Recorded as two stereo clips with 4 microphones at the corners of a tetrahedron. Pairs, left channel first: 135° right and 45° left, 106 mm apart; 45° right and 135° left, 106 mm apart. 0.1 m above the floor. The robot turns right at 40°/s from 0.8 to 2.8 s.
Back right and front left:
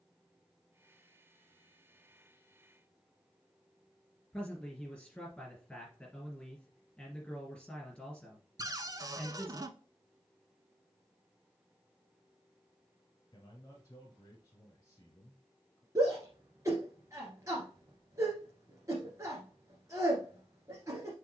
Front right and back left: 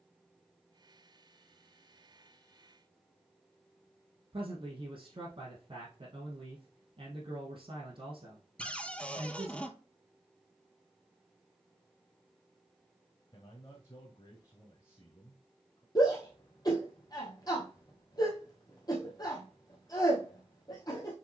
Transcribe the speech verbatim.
Presently he was struck by the fact that Owen Leith and the girl were silent also, and busy. Can I not tell grapes when I see them?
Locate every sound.
4.3 s a man speaking: 145° left, 2.5 m
8.6 s a cupboard door: 25° left, 0.6 m
13.3 s a man speaking: 90° right, 1.8 m
15.9 s a shout: 10° right, 1.8 m